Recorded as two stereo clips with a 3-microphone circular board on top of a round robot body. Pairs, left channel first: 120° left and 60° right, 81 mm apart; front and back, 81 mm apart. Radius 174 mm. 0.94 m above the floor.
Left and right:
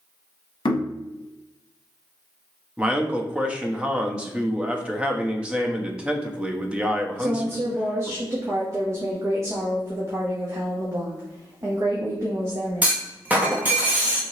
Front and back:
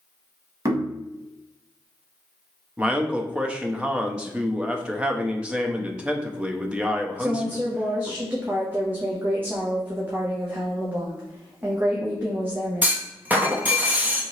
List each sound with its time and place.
0.7 s knocking: 135° left, 0.8 m
2.8 s a man speaking: 120° right, 0.7 m
7.2 s a woman speaking: 110° right, 0.7 m
12.8 s a clunk: 120° right, 1.0 m